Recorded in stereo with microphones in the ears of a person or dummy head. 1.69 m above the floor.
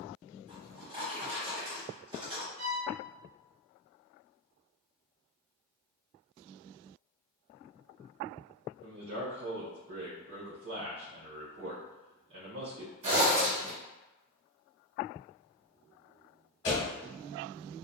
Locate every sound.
0.5 s a drawer: 25° right (ahead or behind), 1.3 m
2.6 s a violin: 35° right (ahead or behind), 1.0 m
8.8 s a man speaking: 75° right (ahead or behind), 1.5 m
13.0 s a zipper: 45° right (ahead or behind), 1.4 m
16.6 s a door slam: 35° left (ahead or behind), 1.4 m